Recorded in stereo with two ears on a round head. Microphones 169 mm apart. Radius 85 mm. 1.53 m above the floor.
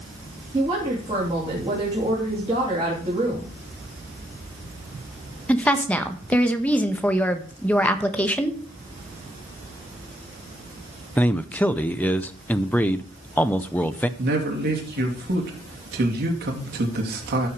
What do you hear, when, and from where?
0.5 s a woman speaking: 25° right (ahead or behind), 3 m
5.5 s a woman speaking: 10° left (ahead or behind), 1.2 m
11.2 s a man speaking: 10° left (ahead or behind), 0.6 m
14.2 s a man speaking: 60° right (ahead or behind), 2.5 m